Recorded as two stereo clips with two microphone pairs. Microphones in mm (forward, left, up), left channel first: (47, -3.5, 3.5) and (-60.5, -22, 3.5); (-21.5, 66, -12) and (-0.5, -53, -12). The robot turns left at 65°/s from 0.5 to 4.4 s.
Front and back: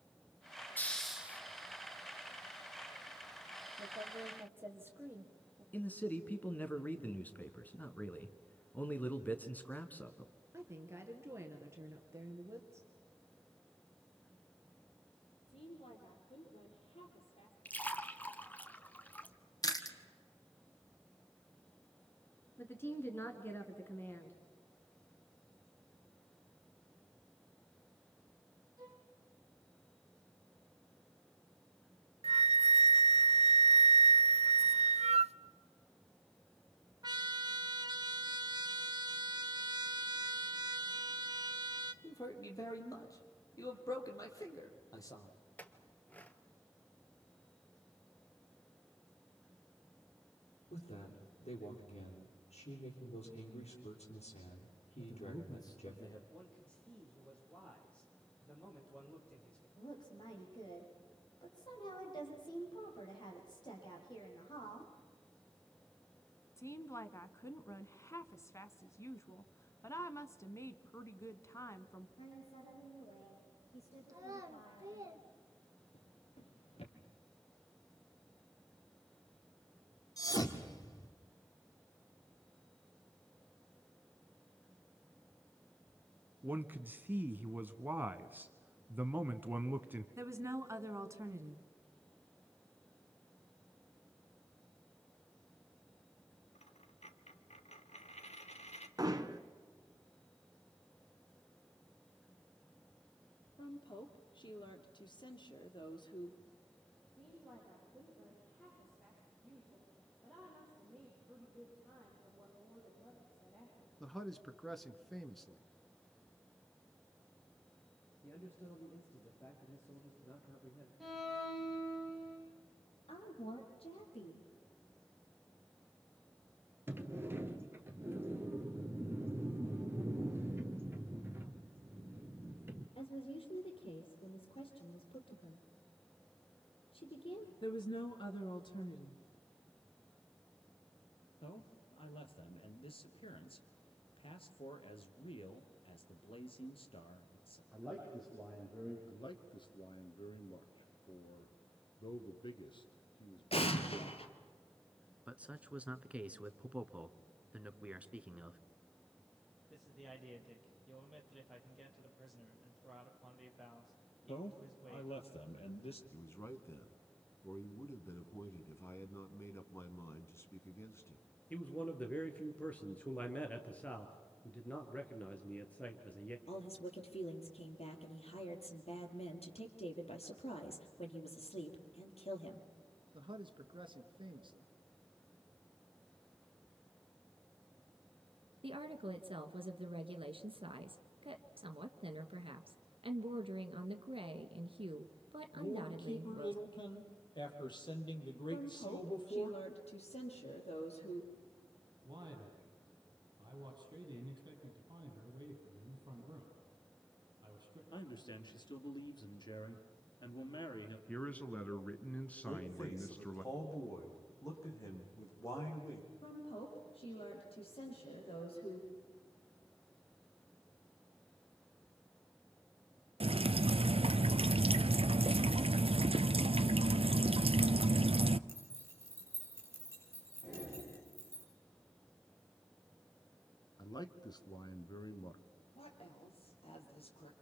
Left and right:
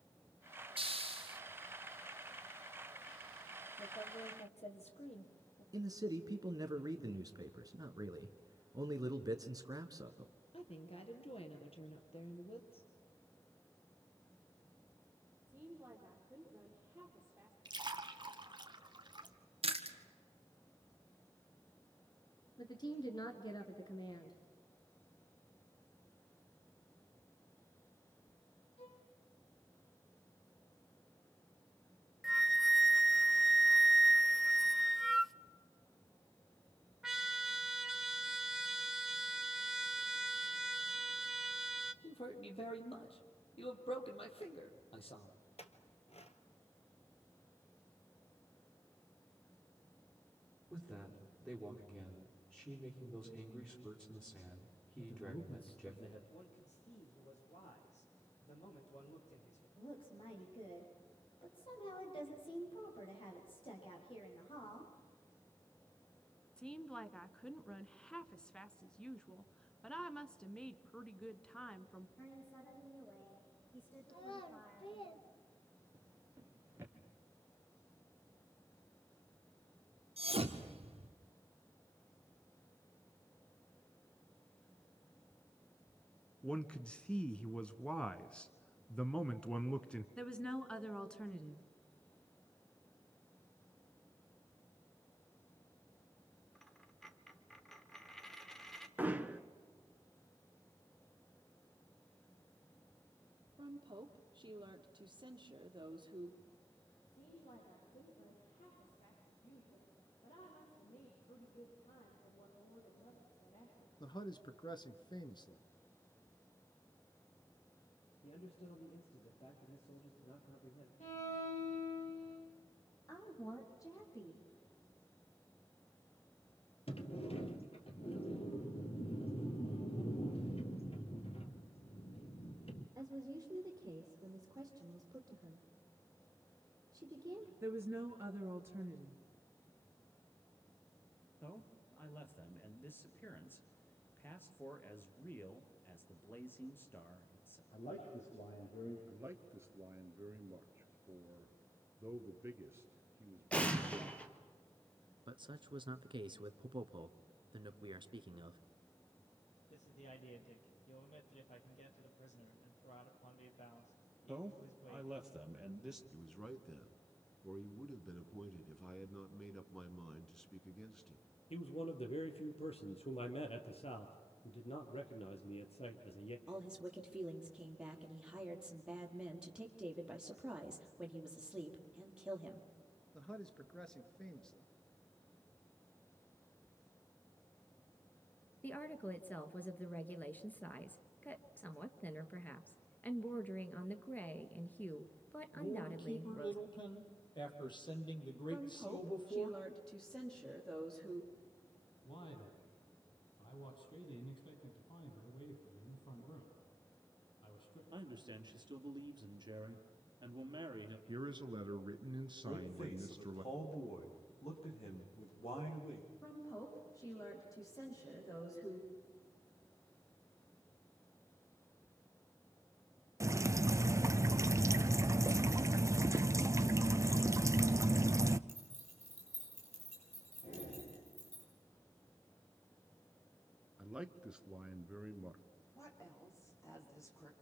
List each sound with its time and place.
0.8 s a hiss: 60° right, 2 m; by 1.4 s 100° right, 2 m
3.8 s a woman speaking: 160° left, 4 m; by 5.6 s 120° left, 4 m
5.7 s a man speaking: 55° right, 1.6 m
10.5 s a woman speaking: 125° left, 3 m
15.5 s a woman speaking: straight ahead, 4.5 m
17.6 s a splash: 60° right, 1.6 m
19.6 s chewing: 45° right, 2 m
22.6 s a woman speaking: 70° left, 2 m
28.8 s a violin: 130° left, 8 m
32.2 s a flute: 170° right, 0.5 m
37.0 s a trumpet: 165° right, 1.0 m
42.0 s a man speaking: 65° left, 4.5 m
45.6 s a clink: 85° left, 1.6 m
50.7 s a man speaking: 15° left, 7.5 m
55.0 s a man speaking: 65° left, 4.5 m
56.3 s a man speaking: 90° left, 6.5 m
59.8 s a woman speaking: 60° left, 8 m
66.6 s a woman speaking: 30° left, 1.1 m
72.2 s a woman speaking: 30° left, 9 m
74.1 s a child speaking: 135° left, 1.9 m
75.9 s a drawer: 10° right, 2.5 m
80.2 s a thud: 45° right, 2.5 m
86.4 s a man speaking: 165° left, 1.0 m
90.2 s a woman speaking: 175° left, 1.8 m
96.5 s a dropped coin: 15° left, 1.8 m
99.0 s hammering: 150° right, 1.5 m
103.6 s a woman speaking: 30° right, 3 m
107.1 s a woman speaking: 95° left, 8 m
114.0 s a man speaking: 95° left, 1.5 m
118.2 s a man speaking: 80° left, 4 m
121.0 s a violin: 100° left, 8 m
123.1 s a woman speaking: 40° left, 6 m
126.9 s a sliding door: 125° left, 2 m
132.9 s a woman speaking: 15° right, 4 m
137.6 s a woman speaking: 15° right, 2 m
141.4 s a man speaking: 30° left, 2.5 m
147.7 s a man speaking: 95° left, 6 m
149.1 s a man speaking: 15° right, 2.5 m
153.5 s an explosion: 20° left, 2.5 m
155.3 s a man speaking: 95° right, 1.4 m
159.7 s a man speaking: 100° left, 5 m
164.3 s a man speaking: 5° left, 4 m
166.1 s a man speaking: 20° left, 1.7 m
171.5 s a man speaking: 85° left, 3 m
176.5 s a woman speaking: 5° left, 4.5 m
183.1 s a man speaking: straight behind, 1.9 m
188.6 s a woman speaking: 175° left, 1.9 m
195.6 s a man speaking: 55° left, 4.5 m
198.5 s a woman speaking: 15° left, 6 m
202.0 s a man speaking: 145° left, 5.5 m
207.9 s a man speaking: 35° right, 3 m
211.1 s a man speaking: 60° right, 1.7 m
212.4 s a man speaking: 70° left, 8 m
216.2 s a woman speaking: 40° left, 8.5 m
223.2 s dripping: 145° right, 0.7 m
228.5 s keys jangling: 125° left, 9 m
230.4 s breathing: 95° left, 7.5 m
233.8 s a man speaking: straight ahead, 1.5 m
235.8 s a woman speaking: 35° left, 5.5 m